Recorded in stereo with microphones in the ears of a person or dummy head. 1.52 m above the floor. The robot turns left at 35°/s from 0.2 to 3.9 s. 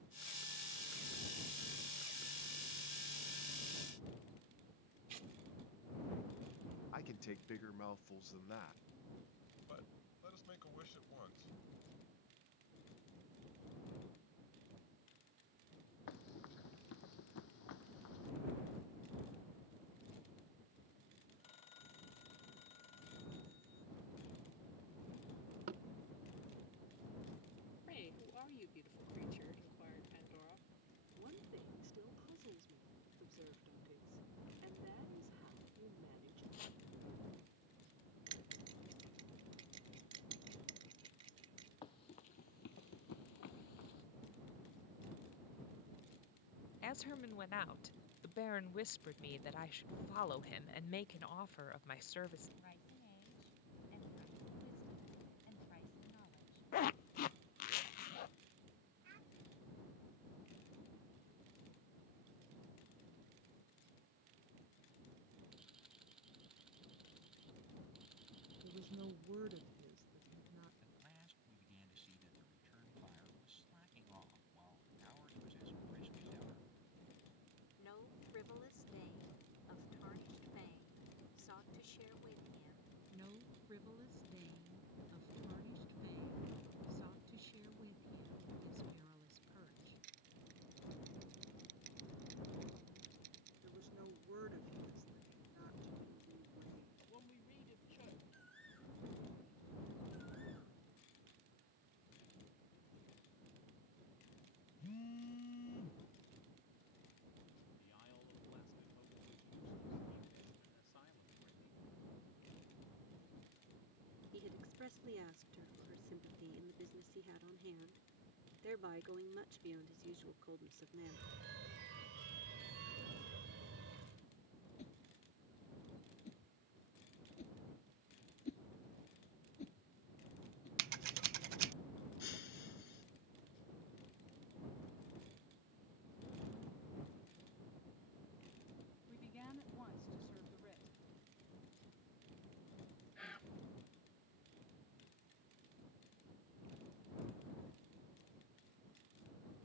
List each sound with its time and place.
5.1 s tearing paper: 45° right (ahead or behind)
6.9 s a man speaking: 55° left (ahead or behind)
9.7 s a man speaking: 85° left
16.1 s running footsteps: 65° left (ahead or behind); by 18.3 s 60° left (ahead or behind)
21.4 s a phone ringing: 35° left (ahead or behind)
25.7 s knocking: 50° right (ahead or behind)
27.9 s a woman speaking: 55° left (ahead or behind)
31.1 s a woman speaking: 65° right (ahead or behind)
36.5 s chopping: 45° left (ahead or behind)
38.3 s a bell: 35° right (ahead or behind)
41.8 s running footsteps: 20° left (ahead or behind); by 44.0 s 55° left (ahead or behind)
46.8 s a woman speaking: 50° left (ahead or behind)
52.6 s a woman speaking: 40° left (ahead or behind)
56.7 s a zipper: 40° left (ahead or behind)
59.0 s a child speaking: 60° right (ahead or behind)
65.5 s a camera shutter: 5° right (ahead or behind)
68.6 s a woman speaking: 75° right (ahead or behind)
70.8 s a man speaking: 5° right (ahead or behind)
77.8 s a woman speaking: 65° left (ahead or behind)
83.1 s a woman speaking: 20° right (ahead or behind)
90.0 s crushing: 55° right (ahead or behind)
93.6 s a woman speaking: 65° right (ahead or behind)
97.0 s a woman speaking: 45° left (ahead or behind)
98.3 s a bird: 5° left (ahead or behind)
104.8 s a phone buzzing: 35° left (ahead or behind)
107.8 s a man speaking: 70° left (ahead or behind)
114.3 s a woman speaking: 60° right (ahead or behind)
121.0 s a phone ringing: 55° right (ahead or behind)
124.8 s a whoosh: 40° left (ahead or behind)
130.8 s scissors: 50° right (ahead or behind)
132.2 s breaking glass: 45° left (ahead or behind)
139.1 s a woman speaking: centre (ahead or behind)
143.2 s whispering: 5° left (ahead or behind)